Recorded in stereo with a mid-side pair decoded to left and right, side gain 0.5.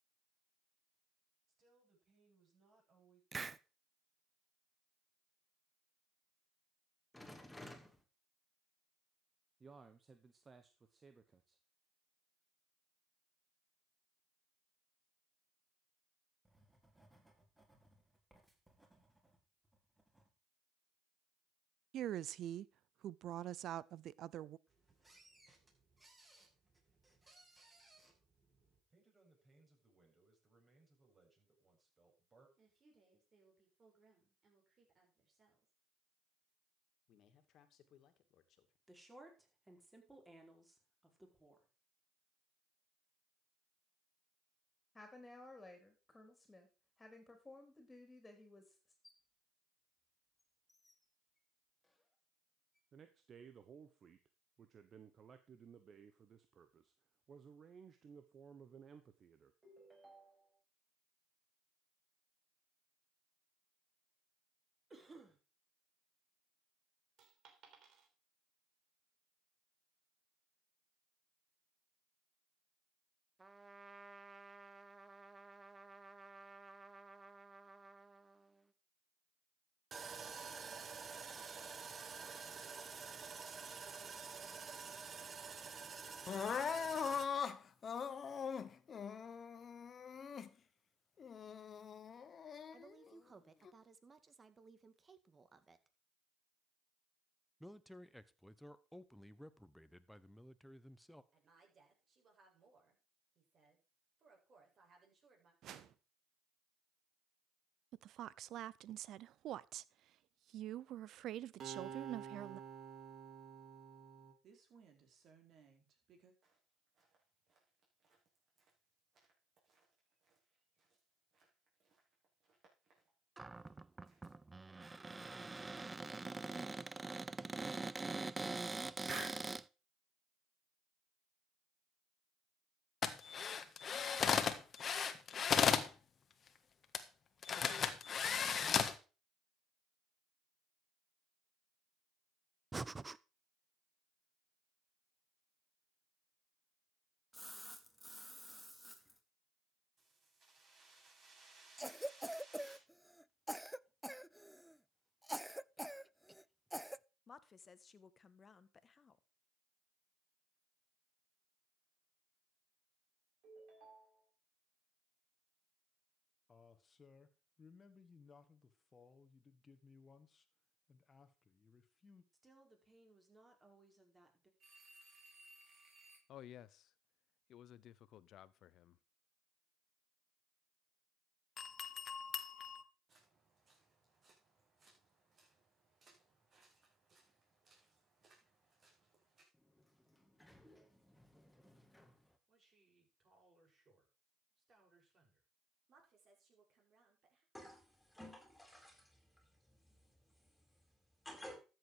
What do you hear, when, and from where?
1.5 s a woman speaking: 50° right, 9 m
3.3 s a hiss: 25° right, 0.7 m
7.1 s a rattle: 10° left, 2.5 m
9.6 s a man speaking: 25° right, 1.3 m
16.4 s writing: 10° right, 4.5 m
21.9 s a woman speaking: 60° right, 0.6 m
24.7 s a squeak: 20° right, 7 m
28.9 s a man speaking: 25° right, 7.5 m
32.6 s a woman speaking: 35° right, 6 m
37.1 s a man speaking: 65° left, 2.5 m
38.9 s a woman speaking: 10° right, 4.5 m
45.0 s a woman speaking: 20° left, 4 m
49.0 s a squeak: 15° left, 2.5 m
52.9 s a man speaking: 40° right, 1.3 m
59.6 s a ringtone: 15° right, 6 m
64.9 s a cough: 30° right, 4 m
67.2 s a dropped coin: 65° right, 3.5 m
73.4 s a trumpet: 15° right, 1.1 m
79.9 s sawing: 35° right, 1.4 m
86.3 s crying: 45° left, 1.1 m
92.7 s a woman speaking: 25° right, 1.9 m
97.6 s a man speaking: 5° left, 1.2 m
101.3 s a woman speaking: 45° right, 7.5 m
105.6 s a whoosh: 65° right, 1.3 m
107.9 s a woman speaking: 65° right, 0.7 m
111.6 s a guitar: 50° right, 3 m
114.4 s a woman speaking: 55° right, 4.5 m
116.4 s footsteps: 50° right, 7 m
123.4 s a cupboard door: 15° right, 0.6 m
129.1 s a hiss: 30° right, 7.5 m
133.0 s a drill: 45° left, 1.6 m
142.7 s breathing: 20° right, 0.6 m
147.3 s a splash: straight ahead, 2.5 m
150.0 s keys jangling: 40° right, 8.5 m
151.8 s a cough: straight ahead, 0.5 m
157.3 s a woman speaking: 40° left, 1.4 m
163.4 s a ringtone: 60° right, 6.5 m
166.5 s a man speaking: 35° left, 1.8 m
172.3 s a woman speaking: 15° right, 5 m
174.6 s a phone ringing: 45° right, 3.5 m
176.3 s a man speaking: 65° left, 0.8 m
181.6 s a doorbell: 45° left, 1.3 m
183.1 s footsteps: 40° right, 6 m
189.5 s a sliding door: 5° left, 2.5 m
192.5 s a man speaking: 35° right, 9 m
195.9 s a woman speaking: 55° right, 6.5 m
197.6 s a toilet flushing: 10° left, 4.5 m